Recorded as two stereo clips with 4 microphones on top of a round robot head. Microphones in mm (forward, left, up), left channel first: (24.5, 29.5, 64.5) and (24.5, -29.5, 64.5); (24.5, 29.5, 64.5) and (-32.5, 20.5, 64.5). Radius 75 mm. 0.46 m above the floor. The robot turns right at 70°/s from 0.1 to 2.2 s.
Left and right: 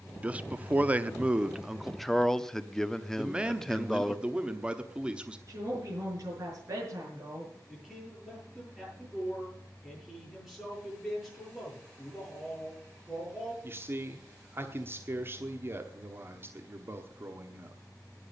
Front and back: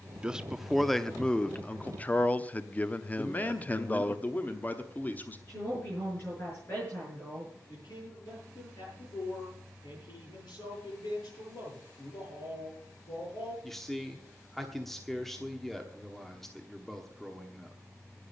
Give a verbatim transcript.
Just before they had moved, Uncle Charles had given him the man a ten dollar of the women by the police was. She won't be home till past bedtime, though. The king left them at the door, and he himself advanced alone through the hall, while all. You see, I can scarcely yet realize that you're both growing up.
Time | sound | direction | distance
0.2 | a man speaking | 120° right | 0.7 m
3.2 | a man speaking | 30° right | 1.1 m
5.5 | a woman speaking | 50° right | 6.5 m
7.7 | a man speaking | 5° right | 9.5 m
13.6 | a man speaking | 75° right | 1.1 m